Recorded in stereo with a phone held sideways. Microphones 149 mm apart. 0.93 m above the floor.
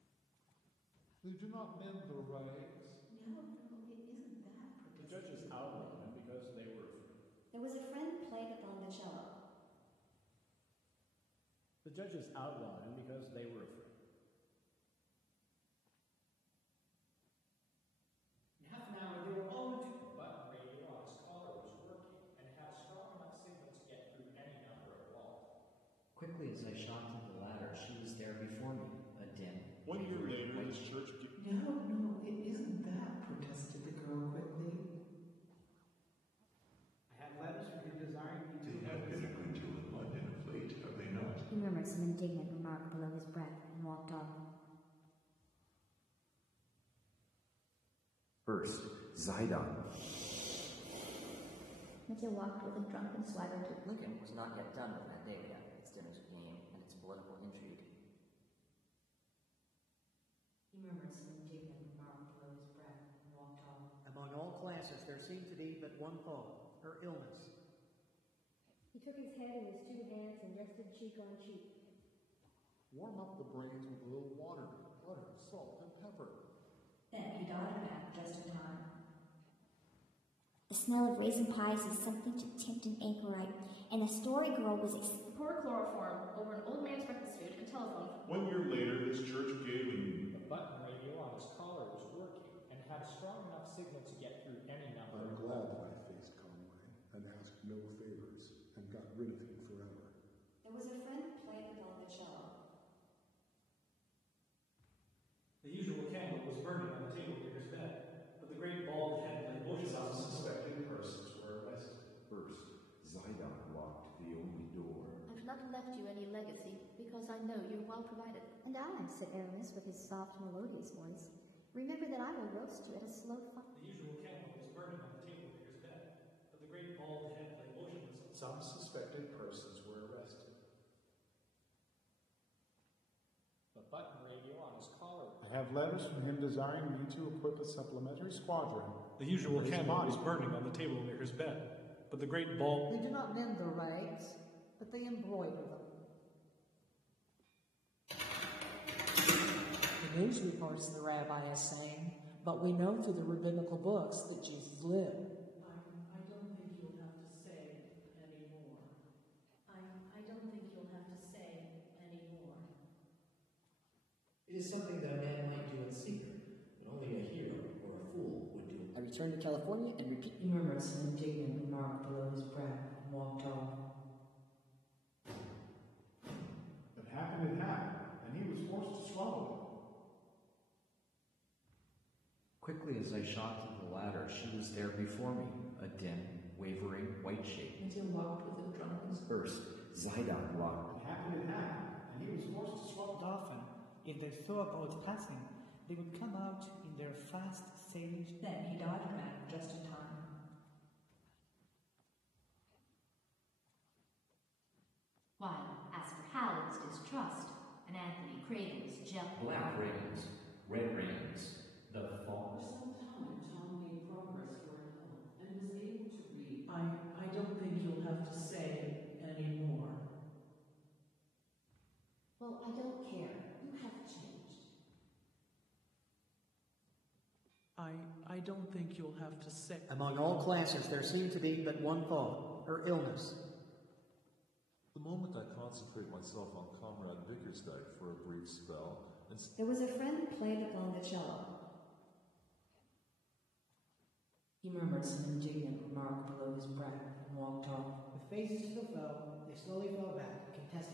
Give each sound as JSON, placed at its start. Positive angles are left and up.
{"t": 1.2, "sound": "a man speaking", "side_deg": 30, "distance_m": 0.7}
{"t": 3.1, "sound": "a woman speaking", "side_deg": 65, "distance_m": 2.5}
{"t": 5.0, "sound": "a man speaking", "side_deg": -25, "distance_m": 1.2}
{"t": 7.5, "sound": "a woman speaking", "side_deg": -50, "distance_m": 0.8}
{"t": 11.8, "sound": "a man speaking", "side_deg": 20, "distance_m": 0.5}
{"t": 18.6, "sound": "a man speaking", "side_deg": -65, "distance_m": 1.5}
{"t": 20.0, "sound": "a man speaking", "side_deg": 50, "distance_m": 2.5}
{"t": 26.2, "sound": "a man speaking", "side_deg": 55, "distance_m": 0.9}
{"t": 29.9, "sound": "a man speaking", "side_deg": -40, "distance_m": 0.6}
{"t": 31.4, "sound": "a woman speaking", "side_deg": 65, "distance_m": 1.8}
{"t": 37.1, "sound": "a man speaking", "side_deg": 5, "distance_m": 2.0}
{"t": 38.6, "sound": "a man speaking", "side_deg": -10, "distance_m": 2.0}
{"t": 41.5, "sound": "a woman speaking", "side_deg": 15, "distance_m": 0.6}
{"t": 48.5, "sound": "a man speaking", "side_deg": 15, "distance_m": 0.6}
{"t": 49.8, "sound": "breathing", "side_deg": -60, "distance_m": 1.1}
{"t": 52.1, "sound": "a woman speaking", "side_deg": 0, "distance_m": 0.7}
{"t": 53.9, "sound": "a man speaking", "side_deg": -25, "distance_m": 0.9}
{"t": 60.7, "sound": "a woman speaking", "side_deg": -10, "distance_m": 2.5}
{"t": 64.0, "sound": "a man speaking", "side_deg": -20, "distance_m": 0.5}
{"t": 68.9, "sound": "a woman speaking", "side_deg": 60, "distance_m": 0.5}
{"t": 72.9, "sound": "a man speaking", "side_deg": 35, "distance_m": 0.8}
{"t": 77.1, "sound": "a woman speaking", "side_deg": -40, "distance_m": 2.5}
{"t": 80.7, "sound": "a woman speaking", "side_deg": 30, "distance_m": 0.6}
{"t": 85.3, "sound": "a woman speaking", "side_deg": 5, "distance_m": 1.6}
{"t": 88.3, "sound": "a man speaking", "side_deg": 5, "distance_m": 1.6}
{"t": 90.3, "sound": "a man speaking", "side_deg": 45, "distance_m": 0.7}
{"t": 95.1, "sound": "a man speaking", "side_deg": -25, "distance_m": 0.7}
{"t": 100.6, "sound": "a woman speaking", "side_deg": -50, "distance_m": 2.5}
{"t": 105.6, "sound": "a man speaking", "side_deg": 15, "distance_m": 1.8}
{"t": 109.8, "sound": "a man speaking", "side_deg": 70, "distance_m": 3.5}
{"t": 112.3, "sound": "a man speaking", "side_deg": 60, "distance_m": 0.7}
{"t": 115.3, "sound": "a woman speaking", "side_deg": 10, "distance_m": 0.7}
{"t": 118.7, "sound": "a woman speaking", "side_deg": -20, "distance_m": 0.6}
{"t": 123.7, "sound": "a man speaking", "side_deg": 0, "distance_m": 3.5}
{"t": 128.3, "sound": "a man speaking", "side_deg": -35, "distance_m": 1.0}
{"t": 133.8, "sound": "a man speaking", "side_deg": -35, "distance_m": 0.7}
{"t": 135.4, "sound": "a man speaking", "side_deg": 30, "distance_m": 0.6}
{"t": 139.2, "sound": "a man speaking", "side_deg": 0, "distance_m": 0.7}
{"t": 142.9, "sound": "a man speaking", "side_deg": 25, "distance_m": 0.7}
{"t": 148.1, "sound": "typing on a keyboard", "side_deg": 45, "distance_m": 1.0}
{"t": 150.0, "sound": "a woman speaking", "side_deg": -30, "distance_m": 0.5}
{"t": 155.6, "sound": "a woman speaking", "side_deg": 60, "distance_m": 1.7}
{"t": 159.7, "sound": "a woman speaking", "side_deg": 60, "distance_m": 2.5}
{"t": 164.5, "sound": "a man speaking", "side_deg": -55, "distance_m": 2.5}
{"t": 168.9, "sound": "a man speaking", "side_deg": -35, "distance_m": 0.5}
{"t": 170.4, "sound": "a woman speaking", "side_deg": 65, "distance_m": 2.5}
{"t": 175.2, "sound": "a whoosh", "side_deg": -10, "distance_m": 1.4}
{"t": 177.0, "sound": "a man speaking", "side_deg": 60, "distance_m": 1.2}
{"t": 182.6, "sound": "a man speaking", "side_deg": 15, "distance_m": 0.8}
{"t": 187.8, "sound": "a woman speaking", "side_deg": 70, "distance_m": 2.0}
{"t": 189.3, "sound": "a man speaking", "side_deg": -55, "distance_m": 0.8}
{"t": 190.9, "sound": "a man speaking", "side_deg": -40, "distance_m": 2.5}
{"t": 193.1, "sound": "a man speaking", "side_deg": 40, "distance_m": 0.7}
{"t": 198.4, "sound": "a woman speaking", "side_deg": 40, "distance_m": 1.6}
{"t": 205.4, "sound": "a woman speaking", "side_deg": -5, "distance_m": 1.5}
{"t": 209.3, "sound": "a man speaking", "side_deg": -65, "distance_m": 2.0}
{"t": 212.5, "sound": "a woman speaking", "side_deg": -45, "distance_m": 3.0}
{"t": 216.7, "sound": "a woman speaking", "side_deg": 80, "distance_m": 2.0}
{"t": 222.4, "sound": "a woman speaking", "side_deg": 50, "distance_m": 1.3}
{"t": 227.8, "sound": "a woman speaking", "side_deg": 0, "distance_m": 0.5}
{"t": 229.9, "sound": "a man speaking", "side_deg": -25, "distance_m": 0.5}
{"t": 234.9, "sound": "a man speaking", "side_deg": 30, "distance_m": 0.6}
{"t": 239.6, "sound": "a woman speaking", "side_deg": 65, "distance_m": 0.5}
{"t": 244.6, "sound": "a woman speaking", "side_deg": -30, "distance_m": 1.4}
{"t": 248.1, "sound": "a man speaking", "side_deg": 0, "distance_m": 1.0}